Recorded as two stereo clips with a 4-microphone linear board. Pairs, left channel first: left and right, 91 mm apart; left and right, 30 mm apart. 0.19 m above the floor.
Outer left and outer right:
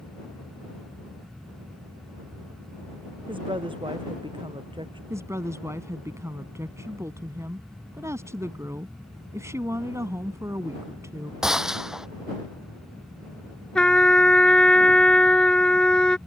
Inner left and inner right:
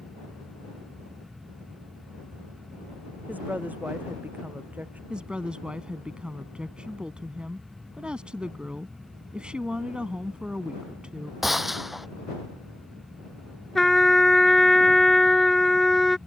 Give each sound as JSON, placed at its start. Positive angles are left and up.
{"t": 3.3, "sound": "a woman speaking", "side_deg": -65}
{"t": 5.1, "sound": "a woman speaking", "side_deg": -35}
{"t": 11.4, "sound": "a gunshot", "side_deg": -5}
{"t": 13.8, "sound": "a trumpet", "side_deg": 10}